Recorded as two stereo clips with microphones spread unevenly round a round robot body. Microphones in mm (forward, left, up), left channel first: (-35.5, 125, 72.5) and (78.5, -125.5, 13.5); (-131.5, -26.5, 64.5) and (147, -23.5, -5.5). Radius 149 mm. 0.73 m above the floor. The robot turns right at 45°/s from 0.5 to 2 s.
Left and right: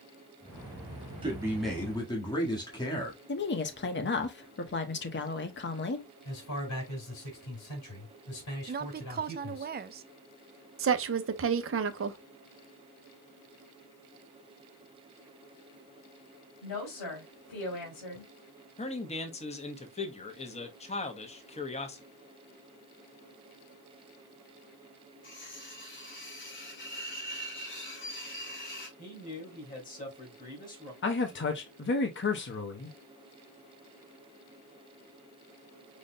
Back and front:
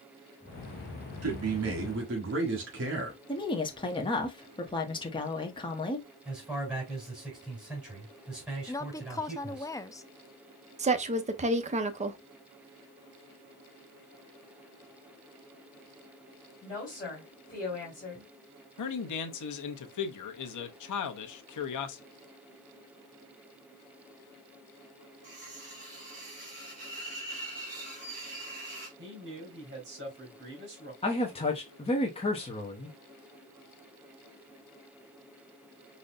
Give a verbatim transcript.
Should be made with the greatest care. The meaning is plain enough, replied Mister Galloway calmly. As far back as the sixteenth century, the Spanish Do not be caught unawares. Such was the petty chronicle. No, sir, Theo answered. Turning dances into figure is a childish curiosity. He knew he had suffered grievous wrong. I have touched very cursorily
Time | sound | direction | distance
1.2 | a man speaking | straight ahead | 1.5 m
3.3 | a woman speaking | 95° left | 0.9 m
6.2 | a man speaking | 85° left | 4 m
8.7 | a woman speaking | 90° right | 0.6 m
10.8 | a woman speaking | 50° right | 0.8 m
16.6 | a woman speaking | 95° left | 2.5 m
18.8 | a man speaking | 175° right | 1.0 m
25.2 | cutlery clinking | 65° left | 3.5 m
29.0 | a man speaking | 50° left | 3 m
31.0 | a man speaking | 105° left | 0.9 m